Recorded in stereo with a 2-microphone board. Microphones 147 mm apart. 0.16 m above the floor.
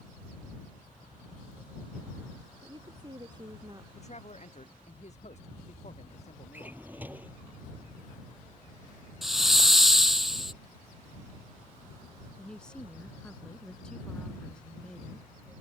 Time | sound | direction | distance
2.6 | a woman speaking | 30° right (ahead or behind) | ?
4.0 | a man speaking | 50° left (ahead or behind) | ?
6.5 | a drawer | 10° right (ahead or behind) | ?
9.2 | a hiss | centre (ahead or behind) | ?
12.4 | a woman speaking | 5° left (ahead or behind) | ?